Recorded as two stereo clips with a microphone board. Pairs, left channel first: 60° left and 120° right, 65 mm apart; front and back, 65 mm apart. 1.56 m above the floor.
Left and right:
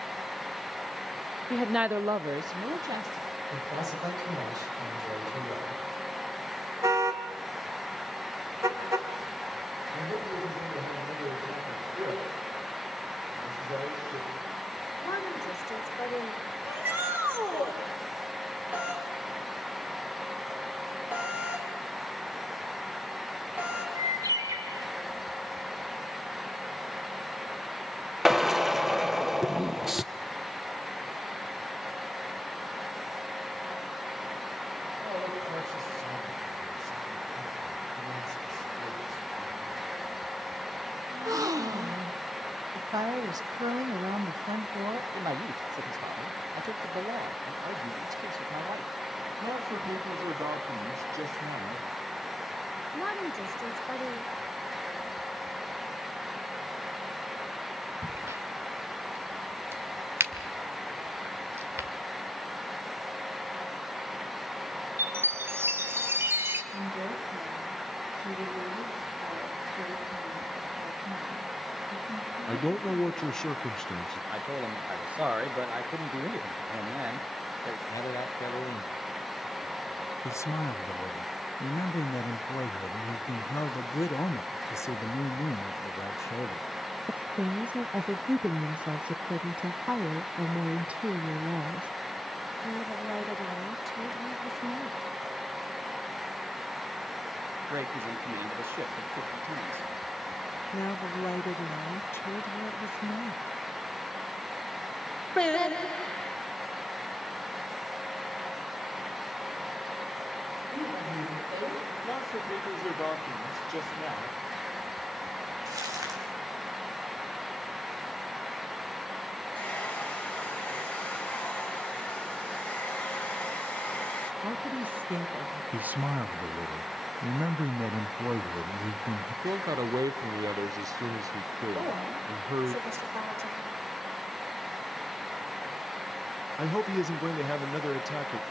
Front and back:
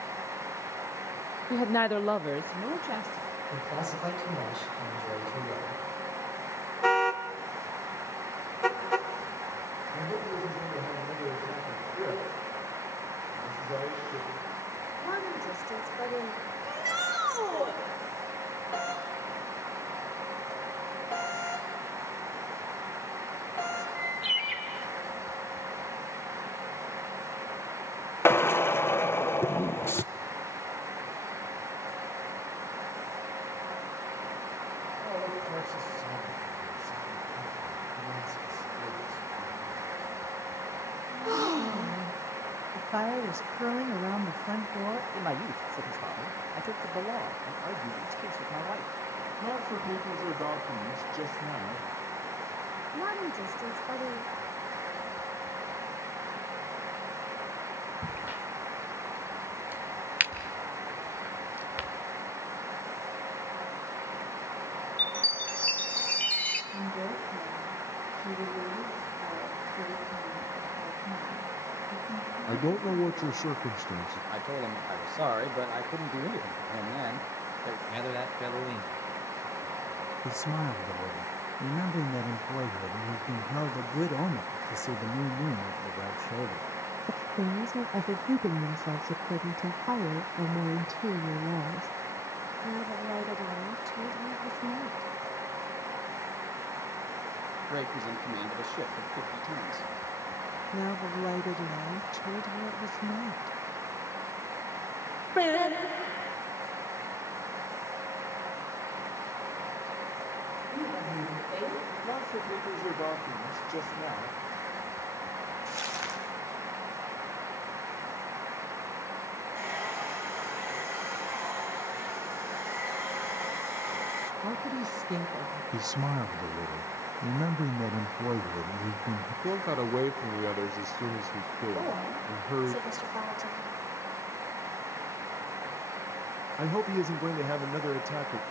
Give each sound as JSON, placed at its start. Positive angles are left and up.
{"t": 1.5, "sound": "a woman speaking", "azimuth_deg": -15, "distance_m": 0.8}
{"t": 3.5, "sound": "a man speaking", "azimuth_deg": -100, "distance_m": 8.5}
{"t": 6.8, "sound": "a car horn", "azimuth_deg": -85, "distance_m": 3.0}
{"t": 9.9, "sound": "a man speaking", "azimuth_deg": -100, "distance_m": 7.0}
{"t": 15.0, "sound": "a woman speaking", "azimuth_deg": 20, "distance_m": 2.5}
{"t": 16.6, "sound": "a shout", "azimuth_deg": -175, "distance_m": 8.0}
{"t": 18.7, "sound": "a doorbell", "azimuth_deg": -60, "distance_m": 5.5}
{"t": 23.9, "sound": "a bird", "azimuth_deg": -95, "distance_m": 4.0}
{"t": 28.2, "sound": "a drill", "azimuth_deg": -35, "distance_m": 0.7}
{"t": 35.0, "sound": "a man speaking", "azimuth_deg": -140, "distance_m": 8.0}
{"t": 41.1, "sound": "a gasp", "azimuth_deg": -145, "distance_m": 1.4}
{"t": 42.8, "sound": "a woman speaking", "azimuth_deg": -135, "distance_m": 1.8}
{"t": 45.1, "sound": "a man speaking", "azimuth_deg": -130, "distance_m": 0.8}
{"t": 49.4, "sound": "a man speaking", "azimuth_deg": -155, "distance_m": 2.5}
{"t": 52.9, "sound": "a woman speaking", "azimuth_deg": 145, "distance_m": 1.0}
{"t": 58.0, "sound": "a crack", "azimuth_deg": -140, "distance_m": 1.5}
{"t": 65.0, "sound": "a chime", "azimuth_deg": -70, "distance_m": 2.0}
{"t": 66.7, "sound": "a woman speaking", "azimuth_deg": -125, "distance_m": 4.0}
{"t": 72.5, "sound": "a man speaking", "azimuth_deg": -20, "distance_m": 0.6}
{"t": 74.3, "sound": "a man speaking", "azimuth_deg": 170, "distance_m": 1.4}
{"t": 77.9, "sound": "a man speaking", "azimuth_deg": 80, "distance_m": 1.1}
{"t": 80.2, "sound": "a man speaking", "azimuth_deg": 30, "distance_m": 0.7}
{"t": 87.1, "sound": "a woman speaking", "azimuth_deg": 170, "distance_m": 0.7}
{"t": 92.6, "sound": "a woman speaking", "azimuth_deg": 150, "distance_m": 2.5}
{"t": 97.7, "sound": "a man speaking", "azimuth_deg": -175, "distance_m": 1.4}
{"t": 100.7, "sound": "a woman speaking", "azimuth_deg": 10, "distance_m": 0.6}
{"t": 105.4, "sound": "singing", "azimuth_deg": -5, "distance_m": 1.3}
{"t": 110.7, "sound": "a woman speaking", "azimuth_deg": -115, "distance_m": 8.5}
{"t": 112.0, "sound": "a man speaking", "azimuth_deg": -25, "distance_m": 3.5}
{"t": 115.7, "sound": "crumpling", "azimuth_deg": -140, "distance_m": 6.5}
{"t": 119.5, "sound": "a hair dryer", "azimuth_deg": 125, "distance_m": 2.5}
{"t": 124.4, "sound": "a woman speaking", "azimuth_deg": 175, "distance_m": 2.5}
{"t": 125.7, "sound": "a man speaking", "azimuth_deg": 175, "distance_m": 0.9}
{"t": 129.4, "sound": "a man speaking", "azimuth_deg": -145, "distance_m": 0.8}
{"t": 131.8, "sound": "a woman speaking", "azimuth_deg": -165, "distance_m": 7.5}
{"t": 136.6, "sound": "a man speaking", "azimuth_deg": 150, "distance_m": 0.8}